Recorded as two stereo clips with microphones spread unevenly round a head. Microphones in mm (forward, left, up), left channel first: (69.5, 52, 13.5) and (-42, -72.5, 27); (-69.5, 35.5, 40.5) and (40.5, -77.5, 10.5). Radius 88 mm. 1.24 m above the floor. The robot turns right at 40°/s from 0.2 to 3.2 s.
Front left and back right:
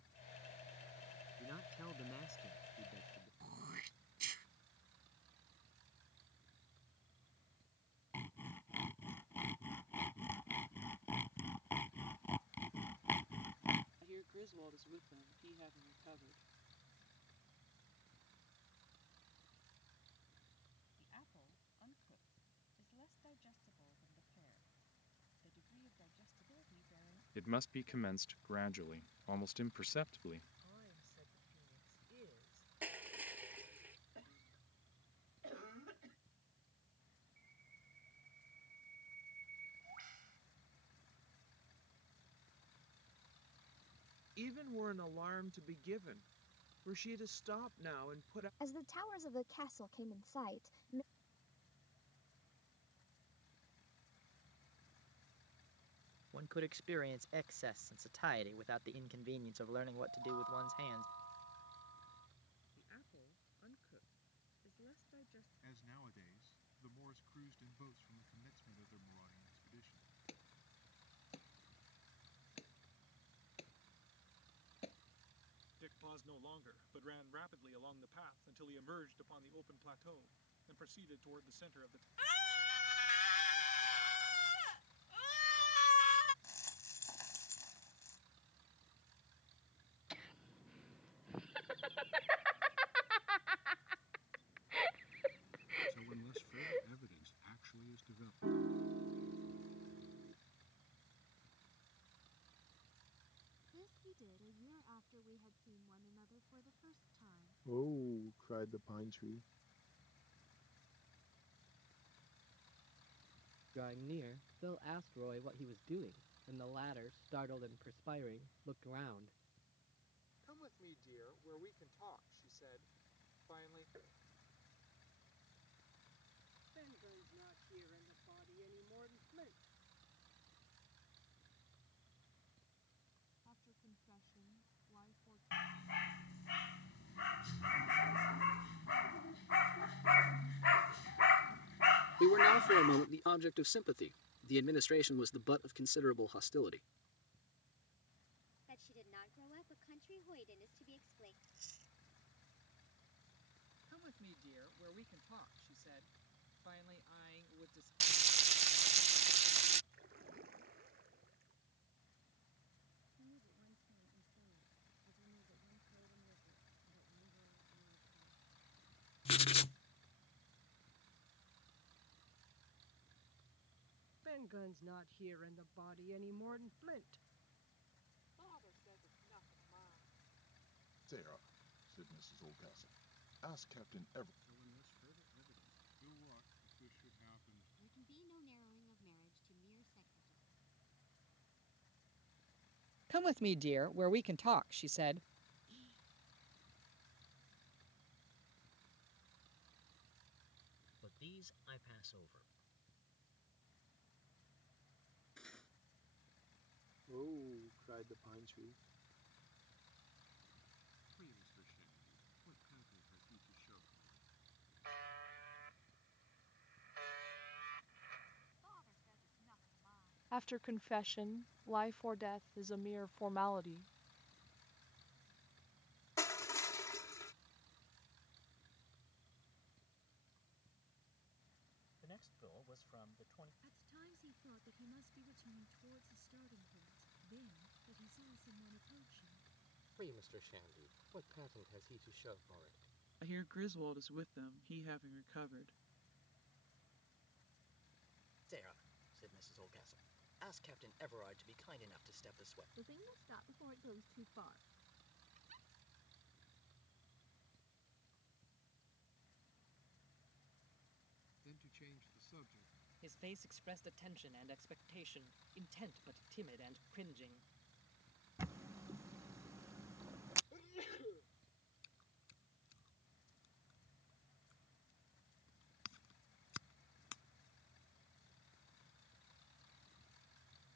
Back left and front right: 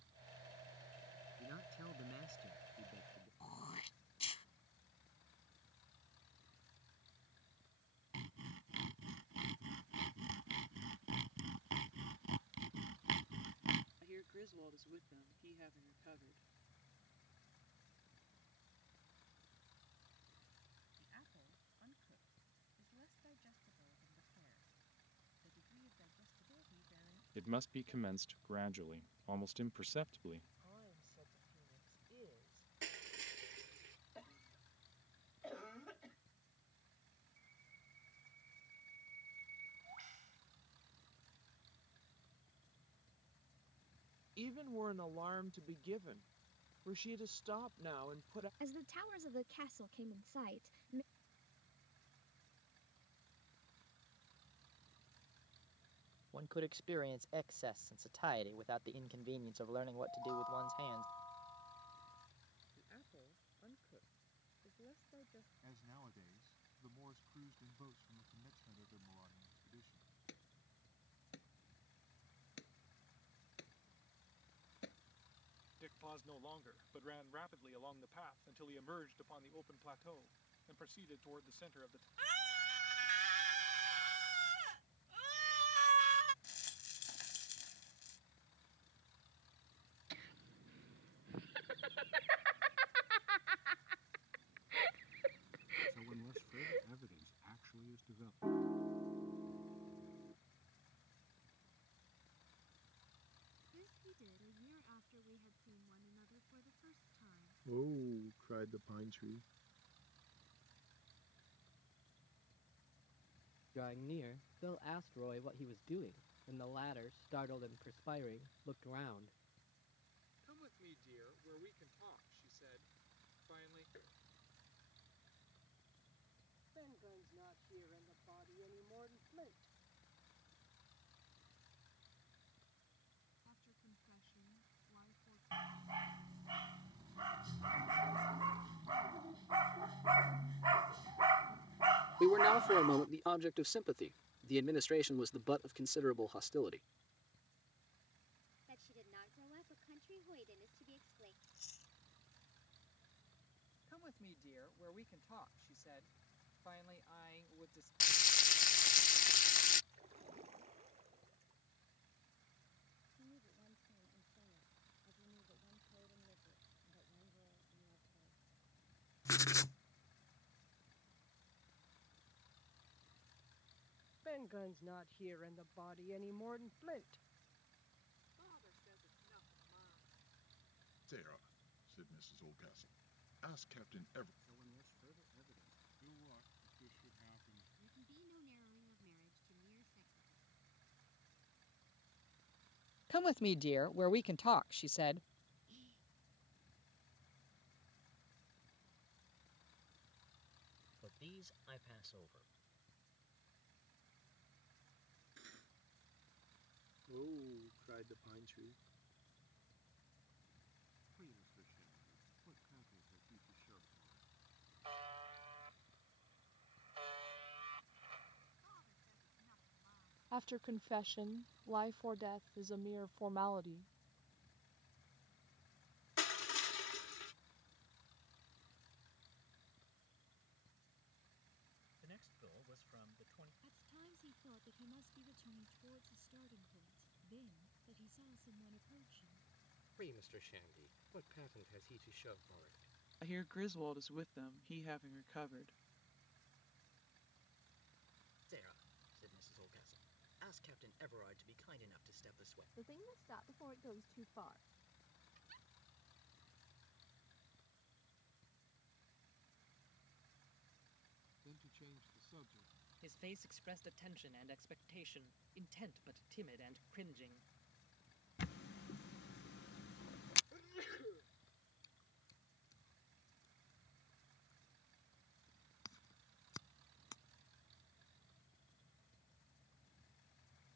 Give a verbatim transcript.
Do not tell the master, he begged the boy. I hear Griswold is with them, he having recovered. The apple, uncooked, is less digestible than the pear, the degree of digestibility varying. It must be commenced gradually, almost imperceptibly. Time, said the phoenix, is... Even were an alarm to be given, were she to stop now and put out... As the towers of the castle came in sight... One could experience excess and satiety without the inconvenience of learning what to do with one's hands. The apple, uncooked, is less digestible. As nowadays, the Moors cruised in boats from the commencement of their marauding expedition. Dick paused no longer, but ran rapidly along the path until he emerged upon the open plateau and proceeded toward the center of the town. So unless further evidence actually is developed... This he did a year after we had seen one another for the first time. Oh, cried the pine tree. Drawing near, Phil asked Roy what he was doing, and the latter, startled and perspiring, looked round. Come with me, dear, where we can talk, she said. Finally... Svengun's not here in the body any more than Flint. After confession, why for... We were now for a moment the object of sympathy. The administration was the butt of considerable hostility. But she did not grow up a country hoyden, is to be explained. Come with me, dear, where we can talk, she said, finally eyeing with disgust. He knew but one sin and sin it, as he knew but one code and lived it, and but one rule and loved her. Svengun's not here in the body any more than Flint. Father says it's nothing of mine. Sarah, said Missus Oldcastle, ask Captain Everett. So unless further evidence... Ill luck if this should happen. There can be no narrowing of marriage to mere sexism. Come with me, dear, where we can talk, she said. But these I pass over. Oh, cried the pine tree. Please, Mister Shandy, what company have you to show for me? Father says it's nothing of mine. After confession, life or death is a mere formality. The next bill was from the twenty... At times he thought that he must be returning towards the starting point, then that he saw someone approaching. Pray, Mister Shandy, what patent has he to show for it? I hear Griswold is with them, he having recovered. Sarah, said Missus Oldcastle, ask Captain Everard to be kind enough to step this way. The thing must stop before it goes too far. Then to change the subject. His face expressed attention and expectation, intent but timid and cringing.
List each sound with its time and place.
1.4 s a man speaking: 65° right; by 3.3 s 10° left
3.4 s throat clearing: 175° right
8.1 s sawing: 30° right
14.0 s a woman speaking: 75° right
21.0 s a woman speaking: 5° right
27.4 s a man speaking: 10° left
30.6 s a woman speaking: 105° right
32.8 s crushing: 50° right
34.1 s a cough: 140° right
37.4 s a bird: 90° right
44.4 s a woman speaking: 105° right
48.6 s a woman speaking: 20° right
56.3 s a man speaking: 110° right
60.1 s a chime: 155° right
62.8 s a woman speaking: 55° left
65.6 s a man speaking: 25° left
70.3 s an alarm: 105° left
75.8 s a man speaking: 145° right
82.2 s a scream: 5° left
86.4 s a rattle: 125° left
90.1 s laughter: 45° right
95.9 s a man speaking: 30° left
98.4 s a piano: 120° right
103.7 s a woman speaking: 65° right
107.7 s a man speaking: 20° right
113.8 s a man speaking: straight behind
120.4 s a woman speaking: 20° right
124.0 s tapping: 155° left
126.8 s a woman speaking: 110° right
133.4 s a woman speaking: 120° left
135.5 s a dog barking: 25° left
142.2 s a man speaking: 45° left
148.7 s a woman speaking: 5° left
151.4 s chewing: straight behind
153.9 s a woman speaking: 150° right
158.0 s frying: 175° left
159.9 s a splash: 95° right
163.2 s a woman speaking: 115° right
169.2 s writing: 60° left
174.2 s a woman speaking: 145° right
178.4 s a woman speaking: 10° right
181.1 s a man speaking: 115° left
184.4 s a man speaking: 120° right
186.0 s a man speaking: 90° left
187.8 s a woman speaking: 10° right
193.1 s a woman speaking: 170° right
195.7 s whispering: 80° right
201.0 s a man speaking: 45° left
205.4 s cutlery clinking: 40° right
207.1 s a man speaking: 70° right
211.2 s a man speaking: 35° left
214.8 s a buzzer: 105° right
218.6 s a woman speaking: 45° right
220.3 s a woman speaking: 30° right
226.2 s crushing: 125° left
232.0 s a man speaking: 20° right
233.6 s a woman speaking: 100° right
240.0 s a man speaking: 160° left
243.2 s a woman speaking: 135° right
248.5 s a man speaking: 40° right
252.8 s a woman speaking: 150° right
255.3 s a giggle: 85° right
261.4 s a man speaking: 20° left
263.0 s a man speaking: 80° right
268.4 s a camera shutter: 155° left
270.5 s a sneeze: 105° left
271.8 s chewing: 65° left